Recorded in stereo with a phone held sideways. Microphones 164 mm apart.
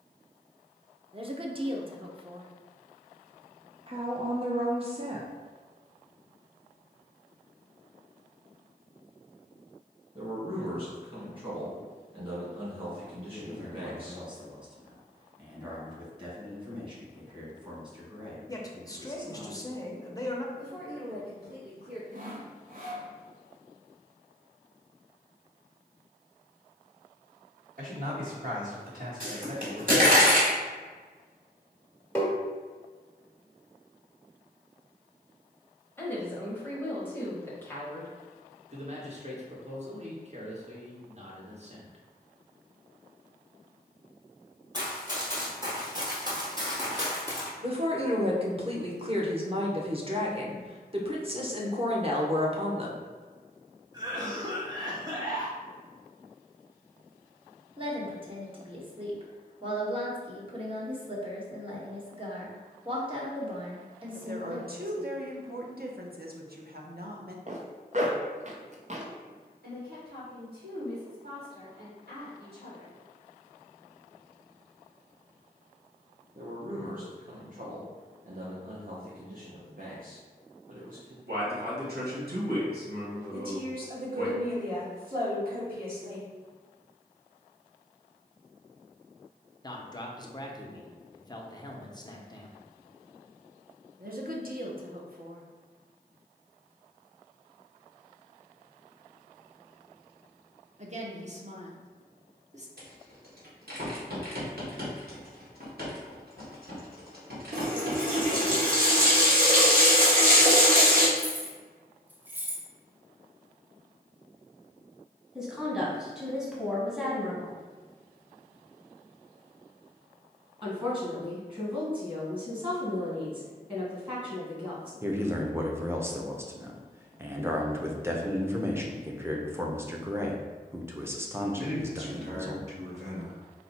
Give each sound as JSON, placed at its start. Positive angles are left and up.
{"t": 1.1, "sound": "a woman speaking", "side_deg": -35, "distance_m": 0.6}
{"t": 3.9, "sound": "a woman speaking", "side_deg": -35, "distance_m": 0.5}
{"t": 10.2, "sound": "a man speaking", "side_deg": -30, "distance_m": 1.9}
{"t": 13.3, "sound": "a man speaking", "side_deg": -30, "distance_m": 1.6}
{"t": 18.5, "sound": "a man speaking", "side_deg": 20, "distance_m": 0.7}
{"t": 20.6, "sound": "a woman speaking", "side_deg": -60, "distance_m": 1.7}
{"t": 22.1, "sound": "sawing", "side_deg": -55, "distance_m": 0.9}
{"t": 27.8, "sound": "a man speaking", "side_deg": -60, "distance_m": 1.0}
{"t": 29.2, "sound": "a pop", "side_deg": -55, "distance_m": 1.6}
{"t": 32.1, "sound": "tapping", "side_deg": 15, "distance_m": 1.2}
{"t": 36.0, "sound": "a woman speaking", "side_deg": 15, "distance_m": 0.9}
{"t": 38.7, "sound": "a man speaking", "side_deg": -40, "distance_m": 1.0}
{"t": 44.7, "sound": "running footsteps", "side_deg": -25, "distance_m": 1.8}
{"t": 47.6, "sound": "a woman speaking", "side_deg": -35, "distance_m": 0.8}
{"t": 53.9, "sound": "a cough", "side_deg": -25, "distance_m": 0.5}
{"t": 57.8, "sound": "a woman speaking", "side_deg": -30, "distance_m": 1.1}
{"t": 64.1, "sound": "a woman speaking", "side_deg": -70, "distance_m": 0.7}
{"t": 67.5, "sound": "a zipper", "side_deg": -45, "distance_m": 0.6}
{"t": 69.6, "sound": "a woman speaking", "side_deg": -75, "distance_m": 1.5}
{"t": 76.3, "sound": "a man speaking", "side_deg": -55, "distance_m": 0.7}
{"t": 81.3, "sound": "a man speaking", "side_deg": -80, "distance_m": 1.9}
{"t": 83.3, "sound": "a woman speaking", "side_deg": -65, "distance_m": 1.8}
{"t": 89.6, "sound": "a man speaking", "side_deg": 25, "distance_m": 0.6}
{"t": 94.0, "sound": "a woman speaking", "side_deg": -60, "distance_m": 0.7}
{"t": 100.8, "sound": "a woman speaking", "side_deg": -45, "distance_m": 0.7}
{"t": 102.8, "sound": "a rattle", "side_deg": -75, "distance_m": 1.5}
{"t": 107.5, "sound": "a running tap", "side_deg": -55, "distance_m": 1.6}
{"t": 111.2, "sound": "keys jangling", "side_deg": -10, "distance_m": 0.7}
{"t": 115.3, "sound": "a woman speaking", "side_deg": -5, "distance_m": 0.8}
{"t": 120.6, "sound": "a woman speaking", "side_deg": -30, "distance_m": 1.7}
{"t": 125.0, "sound": "a man speaking", "side_deg": -15, "distance_m": 0.6}
{"t": 131.6, "sound": "a man speaking", "side_deg": -45, "distance_m": 1.7}